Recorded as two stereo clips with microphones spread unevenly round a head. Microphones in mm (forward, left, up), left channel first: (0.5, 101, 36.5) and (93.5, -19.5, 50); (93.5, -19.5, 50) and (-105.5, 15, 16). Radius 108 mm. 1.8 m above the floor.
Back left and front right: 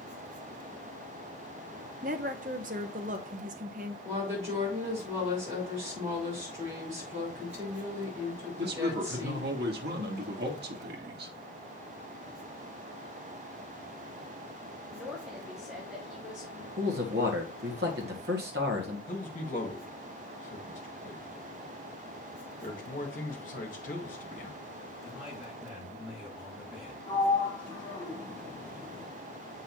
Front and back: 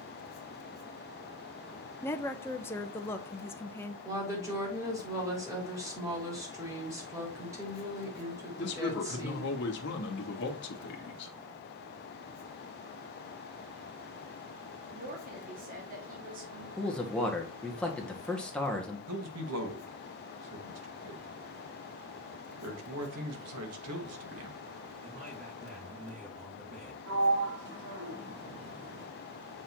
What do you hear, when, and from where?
2.0 s a woman speaking: 75° right, 0.7 m
4.0 s a woman speaking: 110° right, 3.5 m
8.6 s a man speaking: 45° right, 1.6 m
14.9 s a woman speaking: 140° right, 1.9 m
16.8 s a man speaking: 95° right, 1.7 m
19.1 s a man speaking: 175° right, 1.7 m
25.0 s a man speaking: 135° right, 4 m
27.1 s a sliding door: 155° right, 3 m